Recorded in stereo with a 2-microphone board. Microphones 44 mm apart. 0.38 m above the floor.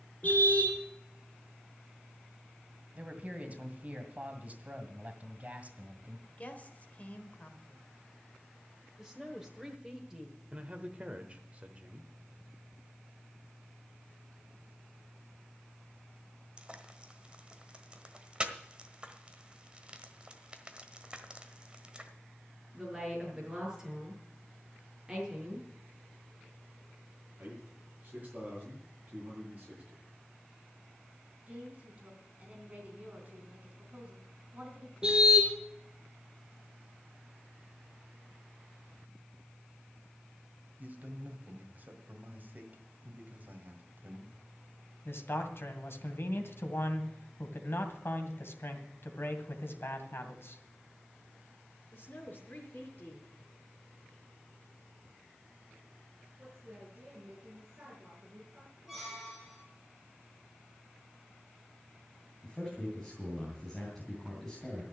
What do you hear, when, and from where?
0.2 s a car horn: 35° left (ahead or behind), 3 m
3.0 s a man speaking: 35° right (ahead or behind), 2 m
6.3 s a woman speaking: 35° left (ahead or behind), 1.8 m
9.0 s a woman speaking: 5° right (ahead or behind), 1.5 m
10.5 s a man speaking: 30° right (ahead or behind), 1.0 m
16.6 s frying: 25° right (ahead or behind), 1.3 m
22.7 s a woman speaking: 20° right (ahead or behind), 5.5 m
27.4 s a man speaking: 35° right (ahead or behind), 8 m
31.5 s a woman speaking: 35° right (ahead or behind), 3.5 m
35.0 s a car horn: 20° right (ahead or behind), 2.5 m
40.8 s a man speaking: 40° right (ahead or behind), 2.5 m
45.0 s a man speaking: 65° left (ahead or behind), 2 m
51.9 s a woman speaking: 45° left (ahead or behind), 4.5 m
56.4 s a woman speaking: 40° right (ahead or behind), 6 m
58.9 s a squeak: 5° right (ahead or behind), 6 m
62.4 s a man speaking: 5° left (ahead or behind), 3 m